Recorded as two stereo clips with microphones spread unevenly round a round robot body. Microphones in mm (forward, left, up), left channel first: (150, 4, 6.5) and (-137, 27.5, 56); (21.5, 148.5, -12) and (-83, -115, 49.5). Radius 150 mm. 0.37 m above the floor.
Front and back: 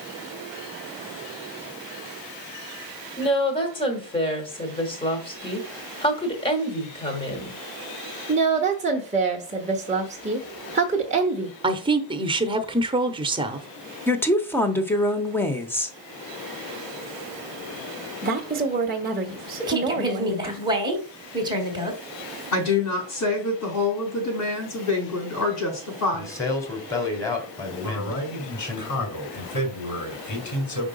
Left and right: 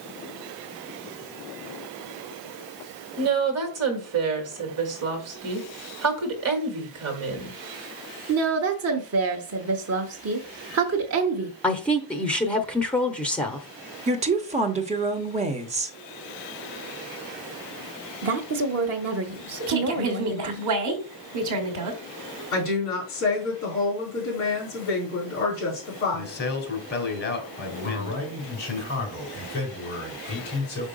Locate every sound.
3.2 s a woman speaking: 70° right, 1.9 m
8.3 s a woman speaking: 120° right, 1.0 m
11.6 s a woman speaking: 100° left, 0.8 m
14.1 s a woman speaking: 45° right, 0.8 m
18.2 s a woman speaking: 130° right, 1.0 m
19.6 s a woman speaking: 105° right, 1.8 m
22.5 s a woman speaking: 15° left, 4 m
26.1 s a man speaking: 60° left, 2.0 m
27.8 s a man speaking: 15° left, 4.5 m